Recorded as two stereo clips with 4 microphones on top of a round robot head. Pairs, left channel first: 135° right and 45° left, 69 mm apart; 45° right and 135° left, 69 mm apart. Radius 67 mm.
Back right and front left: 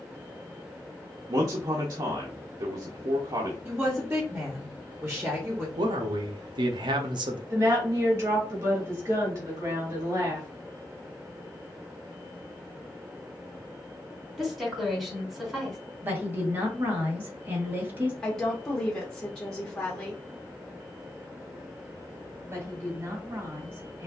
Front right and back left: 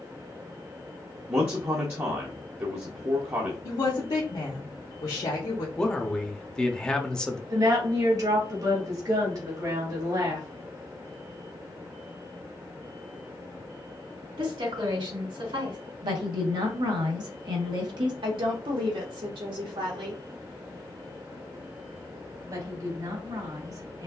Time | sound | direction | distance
1.3 | a man speaking | 80° left | 1.2 m
3.6 | a woman speaking | 30° right | 1.2 m
5.8 | a man speaking | 35° left | 0.8 m
7.5 | a woman speaking | 100° left | 3 m
14.4 | a woman speaking | 130° left | 3 m
16.0 | a woman speaking | 110° left | 1.4 m
18.2 | a woman speaking | 145° left | 1.4 m
22.5 | a woman speaking | 105° left | 3 m